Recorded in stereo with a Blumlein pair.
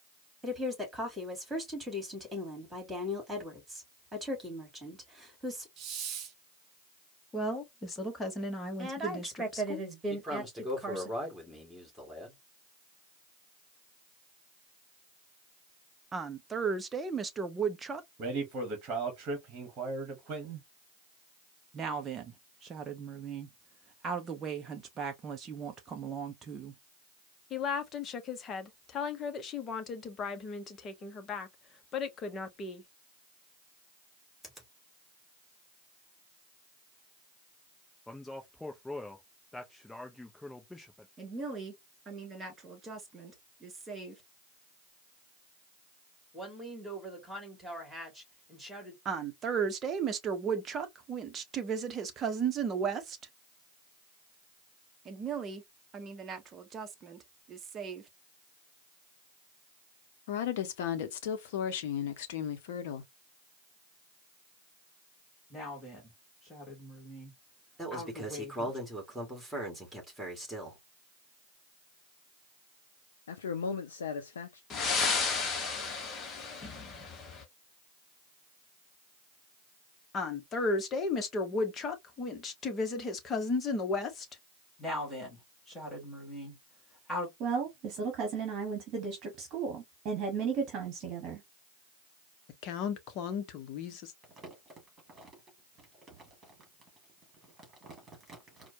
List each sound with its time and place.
0.4 s a woman speaking: 5° right, 3 m
5.8 s a hiss: 35° right, 0.8 m
7.3 s a woman speaking: 15° left, 1.2 m
8.8 s a woman speaking: 15° right, 1.7 m
10.1 s a man speaking: 5° left, 2 m
16.1 s a woman speaking: 15° right, 0.6 m
18.2 s a man speaking: 25° right, 1.4 m
21.7 s a woman speaking: 20° right, 0.6 m
27.5 s a woman speaking: 25° left, 0.8 m
34.4 s a finger snap: 5° left, 1.6 m
38.1 s a man speaking: 5° left, 0.6 m
41.2 s a woman speaking: 20° right, 2.5 m
46.3 s a woman speaking: straight ahead, 2.5 m
49.0 s a woman speaking: 25° right, 0.9 m
55.0 s a woman speaking: 25° right, 0.8 m
60.3 s a woman speaking: 50° left, 0.8 m
65.5 s a woman speaking: 15° left, 1.6 m
67.8 s a man speaking: straight ahead, 2 m
73.3 s a man speaking: 65° left, 0.6 m
74.7 s breathing: 25° left, 1.1 m
80.1 s a woman speaking: 25° left, 1.1 m
84.8 s a woman speaking: 20° left, 2.5 m
87.4 s a woman speaking: 35° right, 1.4 m
92.5 s a woman speaking: 40° left, 0.8 m
94.2 s crumpling: 15° right, 2 m